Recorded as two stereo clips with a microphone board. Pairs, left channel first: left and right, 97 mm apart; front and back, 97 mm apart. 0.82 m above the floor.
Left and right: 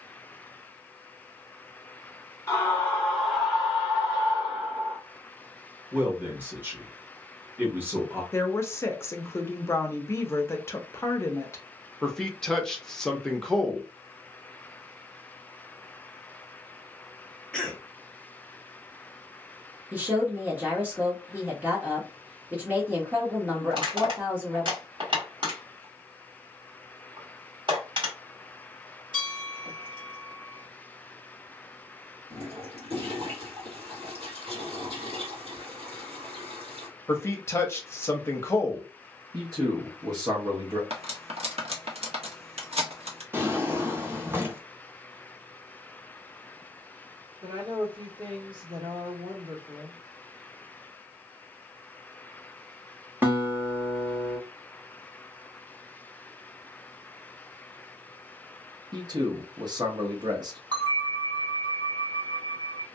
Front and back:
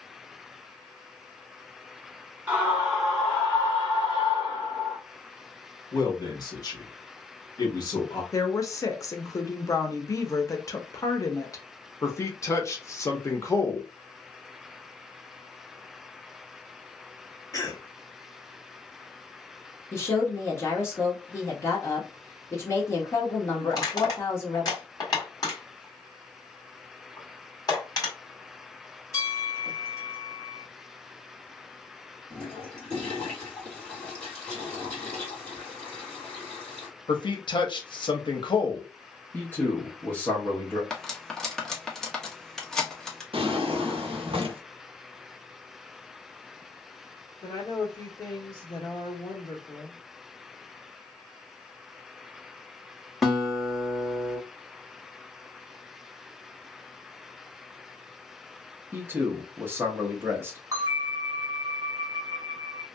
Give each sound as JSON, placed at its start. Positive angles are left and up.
{"t": 2.5, "sound": "a scream", "azimuth_deg": 120, "distance_m": 1.2}
{"t": 5.9, "sound": "a man speaking", "azimuth_deg": -30, "distance_m": 1.2}
{"t": 8.3, "sound": "a woman speaking", "azimuth_deg": 40, "distance_m": 0.6}
{"t": 12.0, "sound": "a man speaking", "azimuth_deg": 10, "distance_m": 0.7}
{"t": 17.5, "sound": "a cough", "azimuth_deg": 15, "distance_m": 0.6}
{"t": 19.9, "sound": "a woman speaking", "azimuth_deg": -35, "distance_m": 0.9}
{"t": 23.7, "sound": "crushing", "azimuth_deg": -50, "distance_m": 1.6}
{"t": 29.1, "sound": "a bell", "azimuth_deg": -55, "distance_m": 1.3}
{"t": 32.3, "sound": "a toilet flushing", "azimuth_deg": -80, "distance_m": 1.9}
{"t": 37.1, "sound": "a man speaking", "azimuth_deg": 30, "distance_m": 0.7}
{"t": 39.3, "sound": "a man speaking", "azimuth_deg": -65, "distance_m": 1.0}
{"t": 40.9, "sound": "cutlery clinking", "azimuth_deg": -85, "distance_m": 0.7}
{"t": 43.3, "sound": "a drawer", "azimuth_deg": -155, "distance_m": 0.6}
{"t": 47.4, "sound": "a woman speaking", "azimuth_deg": -50, "distance_m": 1.4}
{"t": 53.2, "sound": "a guitar", "azimuth_deg": -90, "distance_m": 0.8}
{"t": 58.9, "sound": "a man speaking", "azimuth_deg": -120, "distance_m": 0.8}
{"t": 60.7, "sound": "a bell", "azimuth_deg": -130, "distance_m": 1.0}